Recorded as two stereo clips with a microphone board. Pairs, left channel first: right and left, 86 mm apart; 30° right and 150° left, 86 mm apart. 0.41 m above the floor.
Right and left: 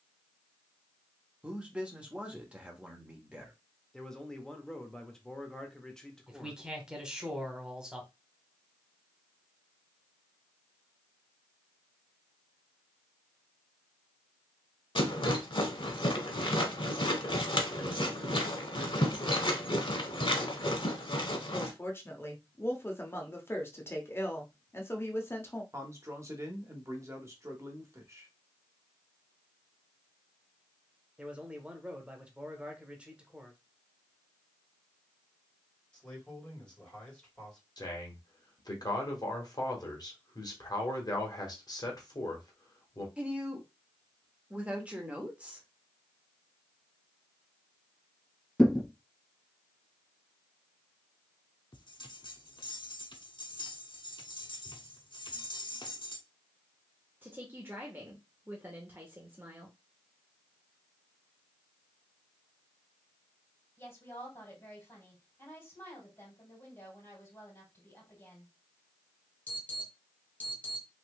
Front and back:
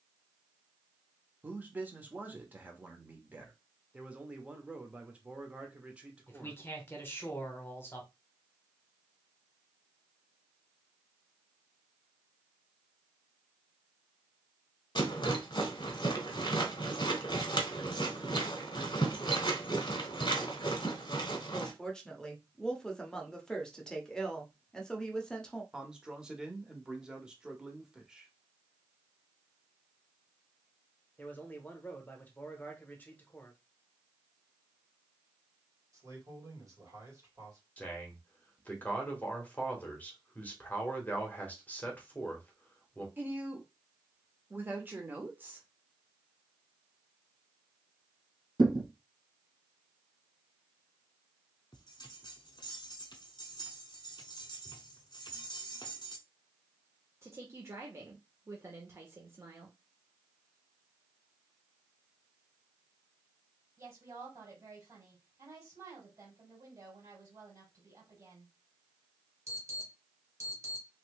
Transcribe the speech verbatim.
Whose business was it to have learned Meat better? There was only one road by which Beauregard could retreat to If we Corinth. can't get ashore, all's up. Unfortunately, Wolfe was among the first to take ill, and so he was sent home. Hans draws it in and brings out a struggling fish. There was only one road by which Beauregard could retreat to Corinth. Slaveholding is the highest possible, saying, "The God of our fathers, whose power thou hast set forth, will..." Can you, without your notes? To take you driving with an enticing smile. Yes, we all thought it very funny, and I smiled at them from the window when I was well enough to be up again.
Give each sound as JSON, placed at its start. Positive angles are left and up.
{"t": 1.4, "sound": "a man speaking", "azimuth_deg": 135, "distance_m": 0.9}
{"t": 3.9, "sound": "a man speaking", "azimuth_deg": -165, "distance_m": 0.8}
{"t": 6.3, "sound": "a man speaking", "azimuth_deg": 15, "distance_m": 1.1}
{"t": 14.9, "sound": "a rattle", "azimuth_deg": -65, "distance_m": 0.9}
{"t": 21.5, "sound": "a woman speaking", "azimuth_deg": -100, "distance_m": 0.8}
{"t": 25.7, "sound": "a man speaking", "azimuth_deg": 75, "distance_m": 1.0}
{"t": 31.2, "sound": "a man speaking", "azimuth_deg": 25, "distance_m": 0.9}
{"t": 35.9, "sound": "a man speaking", "azimuth_deg": -170, "distance_m": 2.0}
{"t": 37.8, "sound": "a man speaking", "azimuth_deg": -95, "distance_m": 1.2}
{"t": 43.2, "sound": "a woman speaking", "azimuth_deg": 140, "distance_m": 0.9}
{"t": 48.6, "sound": "a thud", "azimuth_deg": -175, "distance_m": 1.4}
{"t": 51.7, "sound": "a bell", "azimuth_deg": -65, "distance_m": 0.6}
{"t": 57.2, "sound": "a woman speaking", "azimuth_deg": 130, "distance_m": 0.8}
{"t": 63.8, "sound": "a woman speaking", "azimuth_deg": -150, "distance_m": 2.5}
{"t": 69.5, "sound": "an alarm", "azimuth_deg": -160, "distance_m": 1.2}